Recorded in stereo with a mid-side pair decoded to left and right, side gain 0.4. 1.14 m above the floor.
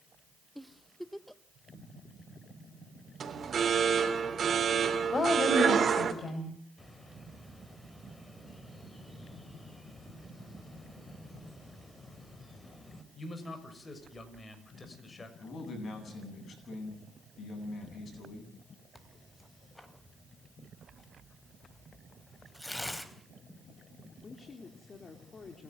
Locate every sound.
0.6 s a giggle: straight ahead, 1.2 m
3.2 s an alarm: 50° right, 3.5 m
5.1 s a woman speaking: 35° left, 5.5 m
6.8 s a bird: 20° left, 4.5 m
13.1 s a man speaking: 35° left, 6.5 m
15.4 s a man speaking: 60° left, 8.5 m
18.9 s tearing paper: 10° left, 4 m
24.2 s a woman speaking: 40° left, 3 m